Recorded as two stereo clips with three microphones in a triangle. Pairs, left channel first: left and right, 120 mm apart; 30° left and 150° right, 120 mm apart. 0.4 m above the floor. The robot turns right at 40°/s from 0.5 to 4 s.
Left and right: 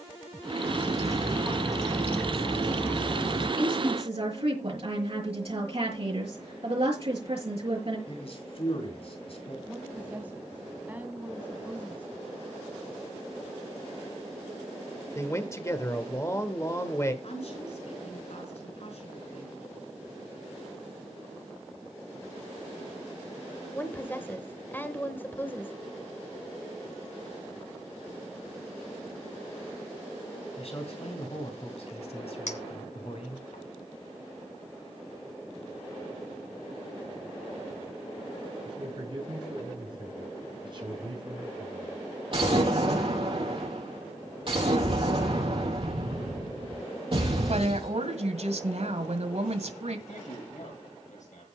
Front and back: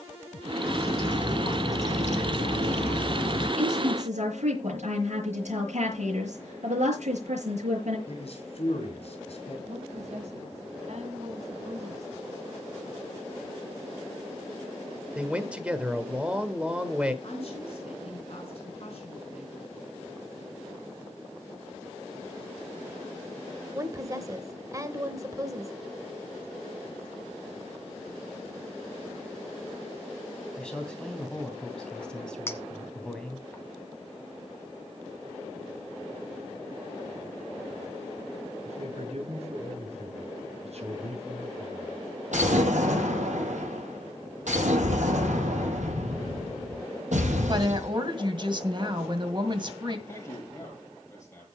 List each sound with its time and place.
0.6 s dripping: 45° right, 6.5 m; by 3.5 s 70° left, 6.5 m
3.6 s a woman speaking: 145° right, 6.5 m; by 8.0 s 130° right, 6.5 m
8.1 s a man speaking: 60° left, 3 m
9.7 s a woman speaking: 165° right, 3 m
15.2 s a man speaking: 135° left, 1.4 m
17.2 s a woman speaking: 65° left, 6 m
23.7 s a woman speaking: 160° left, 1.3 m
30.6 s a man speaking: 115° left, 3.5 m
32.5 s a clink: 100° left, 1.9 m
38.6 s a man speaking: 135° right, 3 m
42.3 s an explosion: 135° right, 5.5 m
47.5 s a woman speaking: 105° right, 2.0 m
50.1 s a man speaking: 95° left, 8.5 m